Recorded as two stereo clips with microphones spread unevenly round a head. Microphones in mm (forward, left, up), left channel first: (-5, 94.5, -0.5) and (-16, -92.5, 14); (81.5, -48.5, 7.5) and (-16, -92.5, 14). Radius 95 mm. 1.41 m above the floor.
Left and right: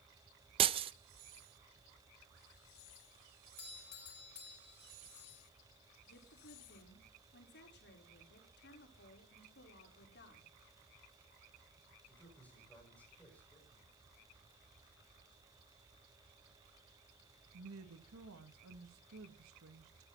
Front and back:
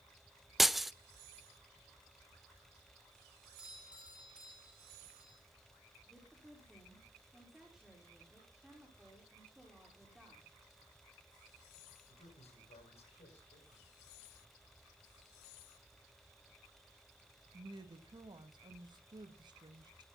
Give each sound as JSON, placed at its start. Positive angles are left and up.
{"t": 0.6, "sound": "breaking glass", "azimuth_deg": -75, "distance_m": 0.6}
{"t": 3.6, "sound": "a doorbell", "azimuth_deg": 120, "distance_m": 3.5}
{"t": 6.1, "sound": "a woman speaking", "azimuth_deg": 115, "distance_m": 5.0}
{"t": 12.1, "sound": "a man speaking", "azimuth_deg": 5, "distance_m": 9.0}
{"t": 17.5, "sound": "a woman speaking", "azimuth_deg": -110, "distance_m": 2.0}